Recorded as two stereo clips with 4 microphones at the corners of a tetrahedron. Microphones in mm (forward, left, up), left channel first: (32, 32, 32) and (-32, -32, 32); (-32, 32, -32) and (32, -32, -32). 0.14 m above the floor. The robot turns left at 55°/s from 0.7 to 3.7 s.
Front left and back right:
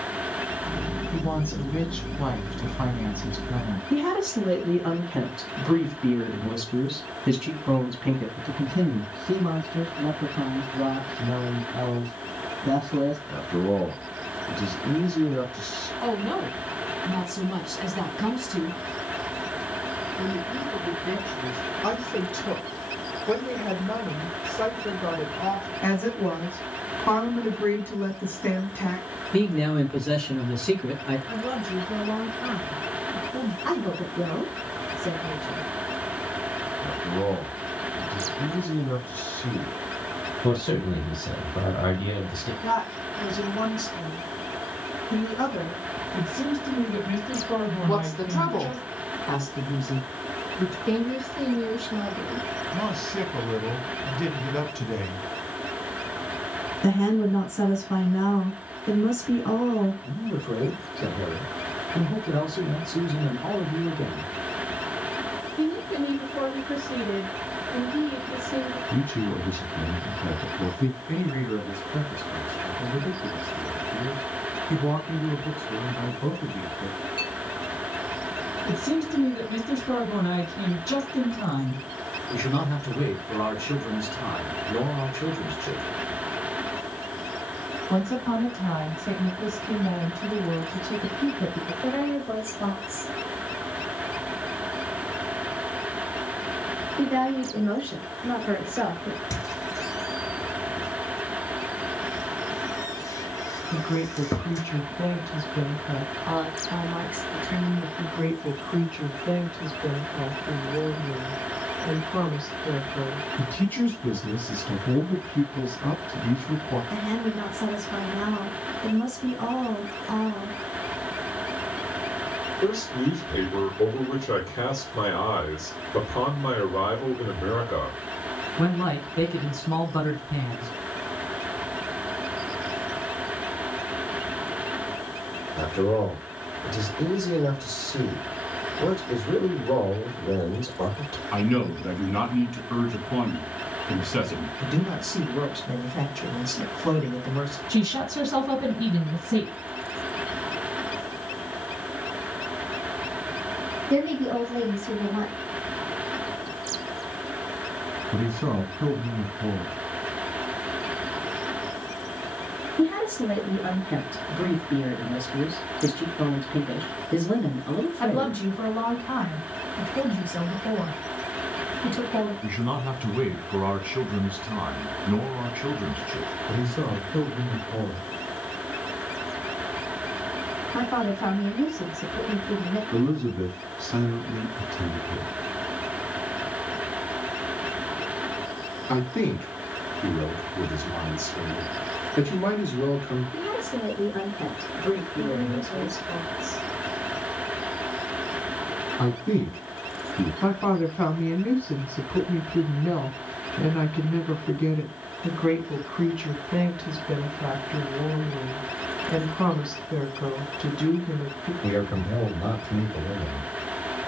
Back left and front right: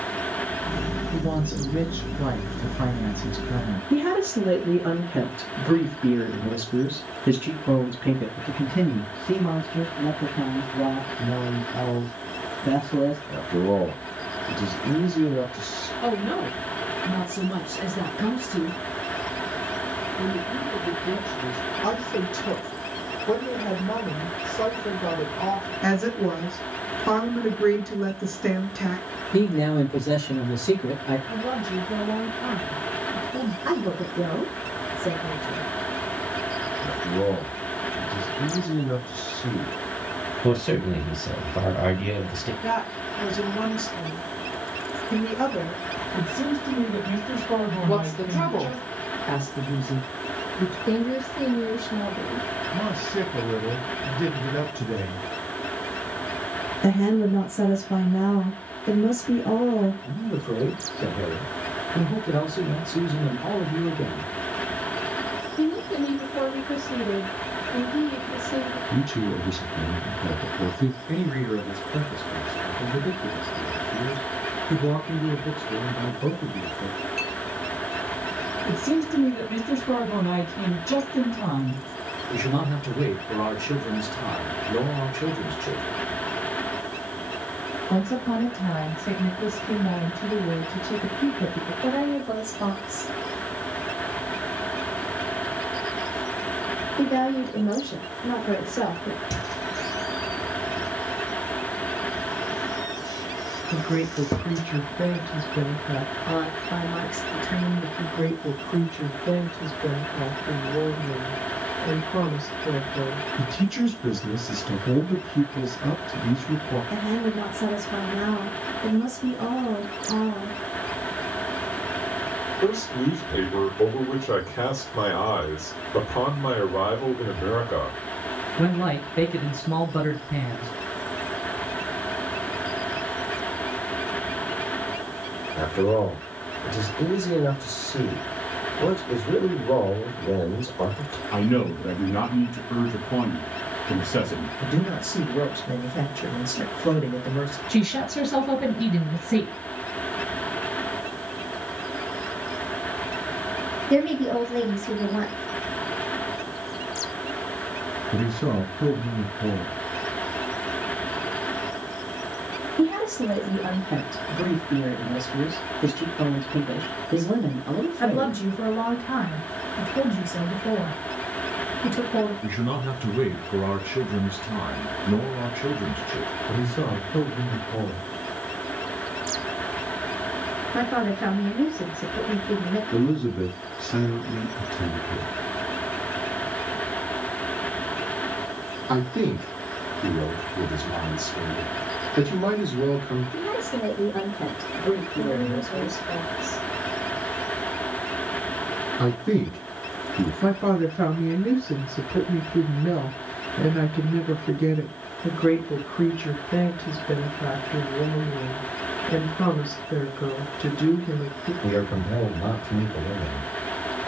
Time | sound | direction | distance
1.1 | a woman speaking | 25° left | 1.1 m
3.9 | a woman speaking | 65° right | 1.6 m
8.4 | a man speaking | 150° right | 1.6 m
13.3 | a man speaking | 30° right | 2 m
16.0 | a woman speaking | 55° right | 1.2 m
20.2 | a woman speaking | 20° right | 3 m
21.8 | a woman speaking | 120° left | 2.5 m
25.8 | a woman speaking | 55° left | 1.2 m
29.3 | a man speaking | 120° left | 2 m
31.3 | a woman speaking | 55° right | 1.7 m
33.6 | a woman speaking | 45° right | 1.6 m
36.8 | a man speaking | 85° left | 1.2 m
40.4 | a man speaking | 50° left | 2 m
42.6 | a woman speaking | 60° left | 1.8 m
46.1 | a man speaking | 30° right | 3 m
47.9 | a woman speaking | 75° left | 1.9 m
50.9 | a woman speaking | 135° left | 1.8 m
52.7 | a man speaking | 35° right | 1.1 m
56.8 | a woman speaking | 95° left | 1.7 m
60.0 | a man speaking | 75° left | 2.5 m
65.6 | a woman speaking | 85° left | 1.9 m
68.9 | a man speaking | 35° left | 1.2 m
71.1 | a man speaking | 20° left | 1.6 m
77.2 | a clink | 45° left | 1.6 m
78.7 | a man speaking | 85° left | 3.5 m
82.3 | a man speaking | 5° right | 2.5 m
87.9 | a woman speaking | 85° left | 1.5 m
91.8 | a woman speaking | 20° right | 3 m
97.0 | a woman speaking | 155° left | 2 m
99.3 | a squeak | 95° left | 0.7 m
103.7 | a woman speaking | 10° left | 1.3 m
106.3 | a woman speaking | 170° right | 1.2 m
108.0 | a woman speaking | 60° right | 2 m
113.4 | a man speaking | 30° left | 1.3 m
116.9 | a woman speaking | 50° right | 1.9 m
122.6 | a man speaking | 90° left | 2.5 m
128.6 | a man speaking | 80° left | 1.5 m
135.6 | a man speaking | 85° left | 2.5 m
141.3 | a man speaking | 130° left | 1.8 m
144.6 | a man speaking | 130° left | 1.9 m
147.7 | a woman speaking | 135° right | 1.9 m
153.9 | a woman speaking | 130° right | 1.4 m
158.1 | a man speaking | 120° right | 1.1 m
162.8 | a woman speaking | 20° right | 2.5 m
168.0 | a woman speaking | 105° left | 1.9 m
172.4 | a man speaking | 80° right | 1.1 m
176.5 | a man speaking | 90° left | 3 m
180.7 | a woman speaking | 25° left | 1.4 m
182.9 | a man speaking | 150° right | 1.2 m
188.9 | a man speaking | 20° right | 2.5 m
193.3 | a woman speaking | 105° left | 2.5 m
195.2 | a woman speaking | 90° left | 3 m
199.0 | a man speaking | 40° left | 1.4 m
200.4 | a woman speaking | 10° right | 1.3 m
205.2 | a woman speaking | 165° left | 1.3 m
211.6 | a man speaking | 100° left | 2.5 m